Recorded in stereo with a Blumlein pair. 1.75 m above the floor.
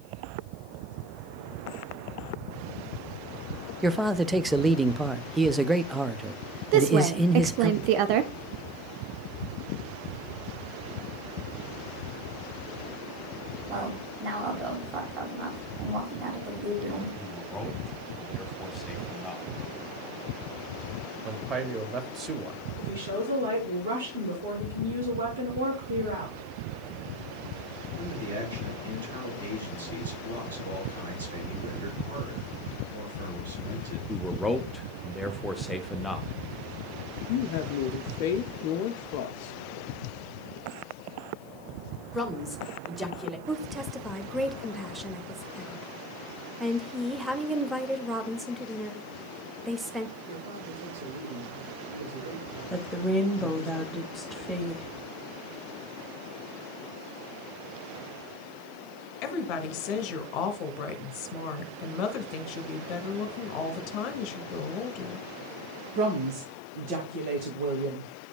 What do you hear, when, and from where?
3.8 s a man speaking: 10° right, 0.5 m
6.7 s a woman speaking: 40° right, 0.5 m
13.7 s a woman speaking: 35° right, 2.5 m
17.2 s a man speaking: 15° left, 2.5 m
21.2 s a man speaking: 25° right, 1.2 m
22.8 s a woman speaking: 70° right, 5 m
28.0 s a man speaking: 65° right, 5 m
34.1 s a man speaking: 5° left, 0.7 m
37.3 s a woman speaking: 45° left, 0.5 m
42.1 s a woman speaking: straight ahead, 1.8 m
43.5 s a woman speaking: 10° right, 1.1 m
50.3 s a man speaking: 65° right, 4.5 m
52.7 s a woman speaking: straight ahead, 1.1 m
59.2 s a woman speaking: 40° left, 1.2 m
66.0 s a woman speaking: 50° right, 1.4 m